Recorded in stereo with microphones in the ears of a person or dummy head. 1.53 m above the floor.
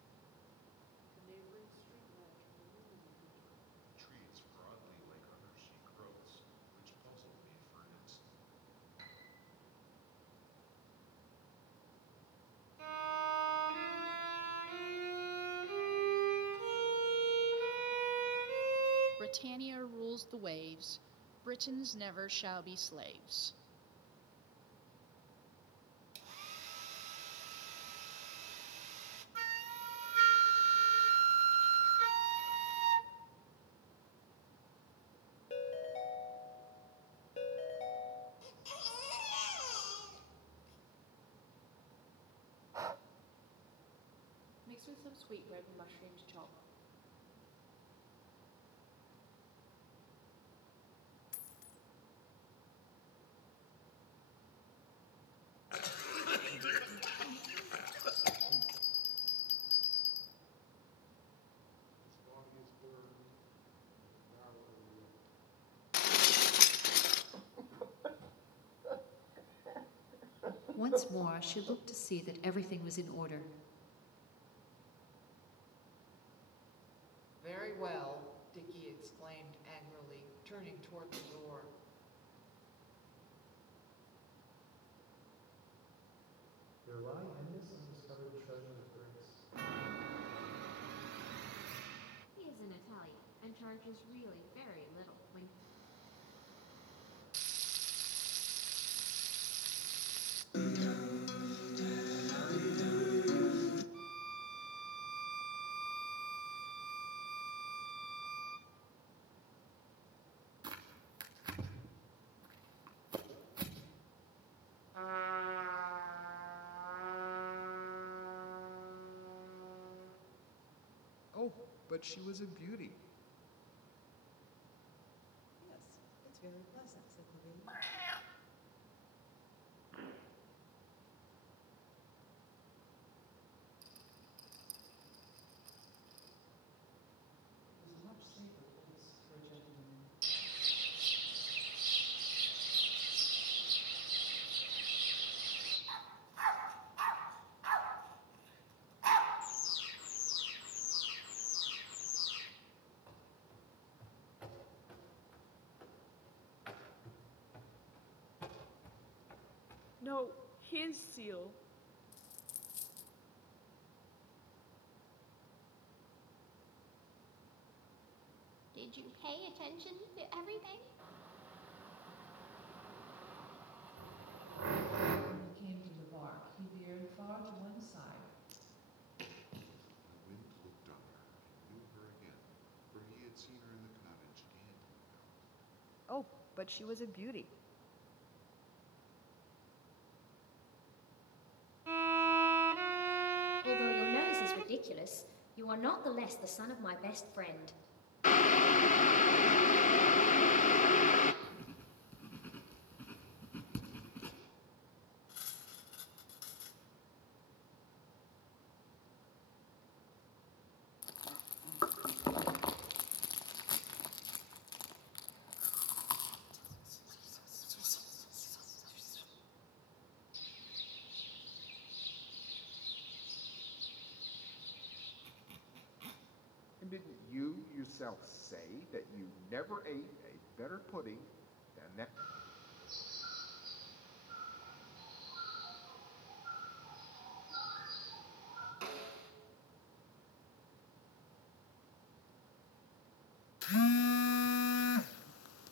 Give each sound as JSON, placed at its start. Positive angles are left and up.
{"t": 1.2, "sound": "a woman speaking", "side_deg": -10, "distance_m": 6.0}
{"t": 3.8, "sound": "a man speaking", "side_deg": -70, "distance_m": 6.0}
{"t": 9.0, "sound": "a piano", "side_deg": -15, "distance_m": 9.5}
{"t": 12.8, "sound": "a violin", "side_deg": -60, "distance_m": 6.5}
{"t": 19.2, "sound": "a woman speaking", "side_deg": -25, "distance_m": 0.8}
{"t": 26.1, "sound": "a hair dryer", "side_deg": -40, "distance_m": 2.0}
{"t": 29.4, "sound": "a flute", "side_deg": -35, "distance_m": 1.3}
{"t": 35.5, "sound": "a ringtone", "side_deg": 30, "distance_m": 1.1}
{"t": 38.4, "sound": "a baby crying", "side_deg": 45, "distance_m": 4.5}
{"t": 42.7, "sound": "breathing", "side_deg": -20, "distance_m": 0.5}
{"t": 44.7, "sound": "a woman speaking", "side_deg": -30, "distance_m": 3.5}
{"t": 51.3, "sound": "a dropped coin", "side_deg": 45, "distance_m": 3.5}
{"t": 55.7, "sound": "a cough", "side_deg": 50, "distance_m": 1.7}
{"t": 58.0, "sound": "a bell", "side_deg": 45, "distance_m": 1.0}
{"t": 62.0, "sound": "a man speaking", "side_deg": -40, "distance_m": 6.5}
{"t": 65.9, "sound": "dishes clattering", "side_deg": 50, "distance_m": 0.8}
{"t": 67.3, "sound": "laughter", "side_deg": -20, "distance_m": 0.6}
{"t": 70.8, "sound": "a woman speaking", "side_deg": 50, "distance_m": 2.0}
{"t": 77.4, "sound": "a woman speaking", "side_deg": 5, "distance_m": 6.0}
{"t": 81.1, "sound": "a snare drum", "side_deg": -60, "distance_m": 8.0}
{"t": 86.9, "sound": "a man speaking", "side_deg": -50, "distance_m": 6.5}
{"t": 89.5, "sound": "a chime", "side_deg": -65, "distance_m": 0.7}
{"t": 92.4, "sound": "a woman speaking", "side_deg": 85, "distance_m": 1.9}
{"t": 95.6, "sound": "a squeak", "side_deg": -35, "distance_m": 9.5}
{"t": 97.3, "sound": "frying", "side_deg": -45, "distance_m": 1.1}
{"t": 100.5, "sound": "a guitar", "side_deg": 65, "distance_m": 1.6}
{"t": 103.9, "sound": "a violin", "side_deg": 5, "distance_m": 1.6}
{"t": 110.6, "sound": "tearing paper", "side_deg": -25, "distance_m": 2.5}
{"t": 114.9, "sound": "a trumpet", "side_deg": -70, "distance_m": 3.5}
{"t": 121.3, "sound": "a woman speaking", "side_deg": 60, "distance_m": 1.8}
{"t": 125.6, "sound": "a woman speaking", "side_deg": 55, "distance_m": 5.5}
{"t": 127.7, "sound": "a cat meowing", "side_deg": 15, "distance_m": 1.6}
{"t": 129.9, "sound": "a pop", "side_deg": -60, "distance_m": 3.0}
{"t": 133.8, "sound": "a rattle", "side_deg": -45, "distance_m": 5.0}
{"t": 137.7, "sound": "a woman speaking", "side_deg": -15, "distance_m": 9.5}
{"t": 140.2, "sound": "a bird", "side_deg": -40, "distance_m": 1.8}
{"t": 145.9, "sound": "a dog barking", "side_deg": -80, "distance_m": 5.0}
{"t": 149.4, "sound": "an alarm", "side_deg": 65, "distance_m": 1.8}
{"t": 153.1, "sound": "running footsteps", "side_deg": -10, "distance_m": 8.0}
{"t": 160.0, "sound": "a woman speaking", "side_deg": 15, "distance_m": 1.0}
{"t": 162.1, "sound": "a dropped coin", "side_deg": 50, "distance_m": 1.2}
{"t": 168.7, "sound": "a woman speaking", "side_deg": -30, "distance_m": 2.0}
{"t": 171.0, "sound": "a squeak", "side_deg": -10, "distance_m": 0.9}
{"t": 174.0, "sound": "a drill", "side_deg": -80, "distance_m": 5.0}
{"t": 175.3, "sound": "a woman speaking", "side_deg": -15, "distance_m": 7.5}
{"t": 178.5, "sound": "footsteps", "side_deg": -35, "distance_m": 5.5}
{"t": 180.0, "sound": "a man speaking", "side_deg": -50, "distance_m": 4.0}
{"t": 186.1, "sound": "a woman speaking", "side_deg": 10, "distance_m": 0.9}
{"t": 191.9, "sound": "a violin", "side_deg": -15, "distance_m": 0.8}
{"t": 193.6, "sound": "a man speaking", "side_deg": 55, "distance_m": 3.0}
{"t": 198.2, "sound": "boiling", "side_deg": 40, "distance_m": 1.0}
{"t": 201.4, "sound": "writing", "side_deg": 15, "distance_m": 4.0}
{"t": 205.3, "sound": "cutlery clinking", "side_deg": 75, "distance_m": 4.0}
{"t": 211.0, "sound": "chewing", "side_deg": 15, "distance_m": 1.5}
{"t": 216.5, "sound": "whispering", "side_deg": 85, "distance_m": 3.0}
{"t": 220.3, "sound": "a bird", "side_deg": 15, "distance_m": 9.0}
{"t": 225.2, "sound": "a zipper", "side_deg": -35, "distance_m": 1.9}
{"t": 226.8, "sound": "a man speaking", "side_deg": 10, "distance_m": 2.0}
{"t": 232.2, "sound": "a bird", "side_deg": -50, "distance_m": 8.5}
{"t": 238.8, "sound": "a snare drum", "side_deg": -50, "distance_m": 5.0}
{"t": 243.6, "sound": "a phone buzzing", "side_deg": 85, "distance_m": 0.7}